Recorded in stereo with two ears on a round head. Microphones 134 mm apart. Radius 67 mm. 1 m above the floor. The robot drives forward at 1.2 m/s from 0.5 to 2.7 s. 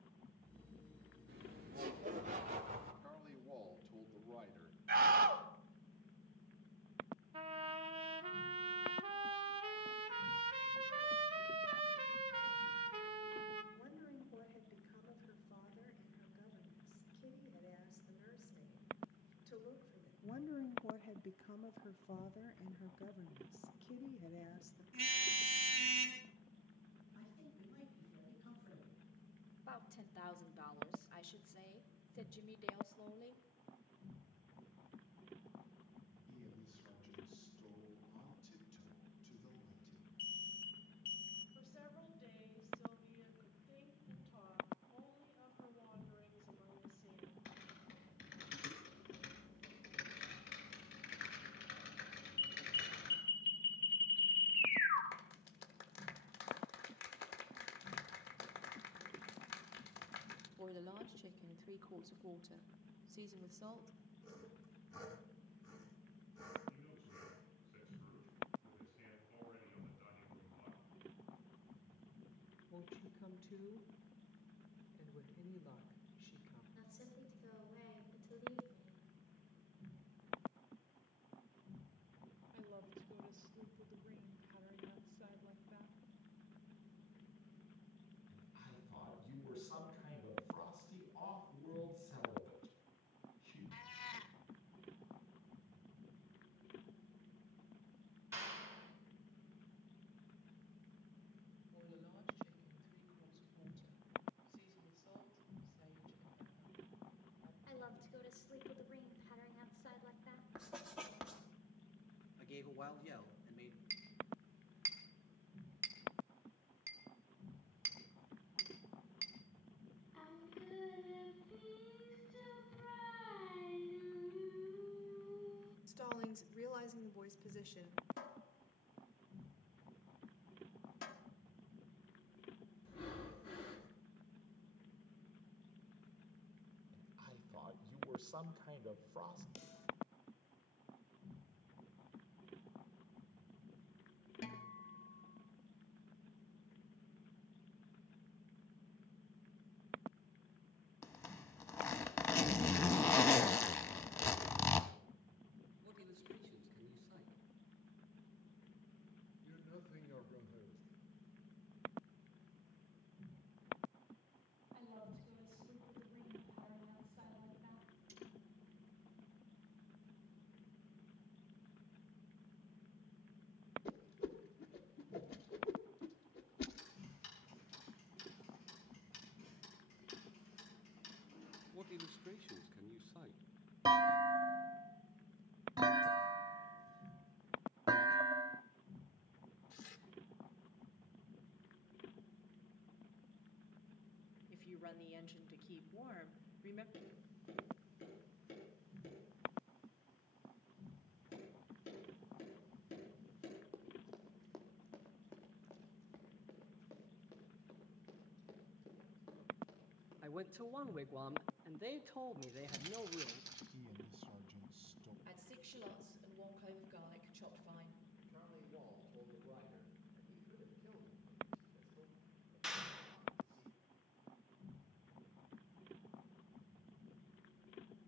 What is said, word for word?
Charlie Wall told the writer, wondering what had become of her father and her governess, Kitty had asked the nursemaid to look for them. Wondering what had become of her father and her governess, Kitty had asked the I think we might be fairly comfortable. About ten thousand dollars, I should say, said Jimmie Dale slowly. He and the sergeant stole on tiptoe to the landing. For several days, Sylvia could think and talk only of her wanderings among the sand dunes. Boil a large chicken in three quarts of water. Season with salt. "You know something," said Scrooge, with his hand already on the dining-room lock. "Won't you come too?" And with any luck, she'd come. Not simply to go away, but to leave me. I love to go to sleep with the rain pattering outside like that. And I thought you were some kind of frosty off-world celibate. You... Boil a large chicken in three quarts of water. Season with salt, sage, and pepper. Add... I love to go to sleep with the rain pattering outside like that. I gave a wild yell and made... I'm gonna be surprised you. Stallings, realizing the boy's position. And I thought you were some kind of frost... What illustrations can you cite? You're nothing of rehearsed. I love to go to sleep with the rain pattering outside like that. What illustrations can you cite? If you run the engine to keep warm, remember... I went to one wigwam, and they told me they had no room. He and the sergeant stole... Add six shallots and one clove of garlic, chopped fine. Charlie Wall told the writer that he could have killed him with his pistol, but he wanted to see...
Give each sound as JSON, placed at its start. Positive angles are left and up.
{"t": 1.3, "sound": "laughter", "side_deg": -85, "distance_m": 1.9}
{"t": 3.0, "sound": "a man speaking", "side_deg": 0, "distance_m": 2.0}
{"t": 4.9, "sound": "a scream", "side_deg": -65, "distance_m": 0.9}
{"t": 7.3, "sound": "a trumpet", "side_deg": -40, "distance_m": 1.0}
{"t": 13.7, "sound": "a woman speaking", "side_deg": 80, "distance_m": 3.0}
{"t": 20.2, "sound": "a woman speaking", "side_deg": 45, "distance_m": 0.6}
{"t": 24.9, "sound": "a car horn", "side_deg": -45, "distance_m": 3.0}
{"t": 27.1, "sound": "a man speaking", "side_deg": 90, "distance_m": 9.5}
{"t": 29.7, "sound": "a woman speaking", "side_deg": 65, "distance_m": 1.3}
{"t": 36.3, "sound": "a man speaking", "side_deg": 45, "distance_m": 9.5}
{"t": 40.2, "sound": "an alarm", "side_deg": 60, "distance_m": 0.9}
{"t": 41.5, "sound": "a woman speaking", "side_deg": 40, "distance_m": 4.5}
{"t": 47.5, "sound": "typing on a keyboard", "side_deg": 70, "distance_m": 4.5}
{"t": 52.4, "sound": "an alarm", "side_deg": 65, "distance_m": 3.0}
{"t": 55.1, "sound": "a clap", "side_deg": 75, "distance_m": 1.3}
{"t": 60.6, "sound": "a woman speaking", "side_deg": -25, "distance_m": 1.0}
{"t": 64.2, "sound": "sawing", "side_deg": 25, "distance_m": 7.0}
{"t": 66.7, "sound": "a man speaking", "side_deg": 80, "distance_m": 10.0}
{"t": 72.7, "sound": "a woman speaking", "side_deg": 70, "distance_m": 1.3}
{"t": 76.7, "sound": "a woman speaking", "side_deg": 75, "distance_m": 4.0}
{"t": 82.5, "sound": "a woman speaking", "side_deg": -60, "distance_m": 1.1}
{"t": 88.3, "sound": "a man speaking", "side_deg": 85, "distance_m": 9.0}
{"t": 93.7, "sound": "a cat meowing", "side_deg": 35, "distance_m": 0.6}
{"t": 98.3, "sound": "a clap", "side_deg": -20, "distance_m": 3.0}
{"t": 101.7, "sound": "a woman speaking", "side_deg": 80, "distance_m": 4.5}
{"t": 107.7, "sound": "a woman speaking", "side_deg": 85, "distance_m": 2.5}
{"t": 110.5, "sound": "writing", "side_deg": -5, "distance_m": 2.0}
{"t": 112.4, "sound": "a man speaking", "side_deg": 70, "distance_m": 1.5}
{"t": 113.9, "sound": "a clink", "side_deg": -15, "distance_m": 1.4}
{"t": 120.1, "sound": "singing", "side_deg": 5, "distance_m": 0.7}
{"t": 125.9, "sound": "a woman speaking", "side_deg": 55, "distance_m": 1.0}
{"t": 128.2, "sound": "a cupboard door", "side_deg": 60, "distance_m": 1.2}
{"t": 132.8, "sound": "breathing", "side_deg": 35, "distance_m": 1.9}
{"t": 136.9, "sound": "a man speaking", "side_deg": -30, "distance_m": 1.0}
{"t": 139.6, "sound": "a snare drum", "side_deg": 45, "distance_m": 1.0}
{"t": 144.4, "sound": "a guitar", "side_deg": 55, "distance_m": 1.9}
{"t": 151.0, "sound": "a zipper", "side_deg": 15, "distance_m": 0.5}
{"t": 155.8, "sound": "a man speaking", "side_deg": -65, "distance_m": 3.0}
{"t": 159.4, "sound": "a man speaking", "side_deg": 70, "distance_m": 1.4}
{"t": 164.7, "sound": "a woman speaking", "side_deg": -40, "distance_m": 4.0}
{"t": 168.1, "sound": "cutlery clinking", "side_deg": -20, "distance_m": 2.5}
{"t": 173.8, "sound": "a whoosh", "side_deg": 75, "distance_m": 1.5}
{"t": 176.8, "sound": "ticking", "side_deg": 50, "distance_m": 6.0}
{"t": 181.7, "sound": "a man speaking", "side_deg": -10, "distance_m": 0.8}
{"t": 183.8, "sound": "a clunk", "side_deg": -25, "distance_m": 0.5}
{"t": 189.7, "sound": "tearing paper", "side_deg": 55, "distance_m": 0.9}
{"t": 194.5, "sound": "a woman speaking", "side_deg": 65, "distance_m": 1.2}
{"t": 196.9, "sound": "tapping", "side_deg": 55, "distance_m": 8.0}
{"t": 203.7, "sound": "running footsteps", "side_deg": -15, "distance_m": 1.3}
{"t": 210.2, "sound": "a man speaking", "side_deg": -15, "distance_m": 0.6}
{"t": 212.4, "sound": "crumpling", "side_deg": -30, "distance_m": 2.5}
{"t": 213.7, "sound": "a man speaking", "side_deg": -40, "distance_m": 0.6}
{"t": 215.2, "sound": "a woman speaking", "side_deg": -50, "distance_m": 1.7}
{"t": 218.3, "sound": "a man speaking", "side_deg": -20, "distance_m": 4.5}
{"t": 222.6, "sound": "a clap", "side_deg": -5, "distance_m": 0.8}